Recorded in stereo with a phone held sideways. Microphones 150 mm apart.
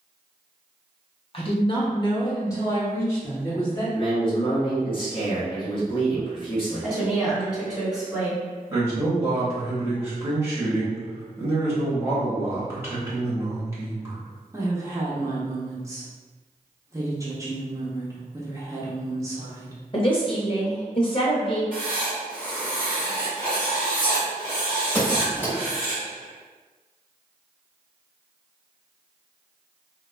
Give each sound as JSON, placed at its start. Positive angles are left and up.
{"t": 1.3, "sound": "a woman speaking", "side_deg": 40, "distance_m": 0.7}
{"t": 3.9, "sound": "a man speaking", "side_deg": 35, "distance_m": 0.7}
{"t": 6.8, "sound": "a woman speaking", "side_deg": -5, "distance_m": 1.6}
{"t": 8.7, "sound": "a man speaking", "side_deg": -15, "distance_m": 1.0}
{"t": 14.5, "sound": "a woman speaking", "side_deg": -20, "distance_m": 0.6}
{"t": 19.9, "sound": "a woman speaking", "side_deg": 35, "distance_m": 0.5}
{"t": 21.7, "sound": "writing", "side_deg": 10, "distance_m": 1.4}
{"t": 24.9, "sound": "a squeak", "side_deg": 15, "distance_m": 1.0}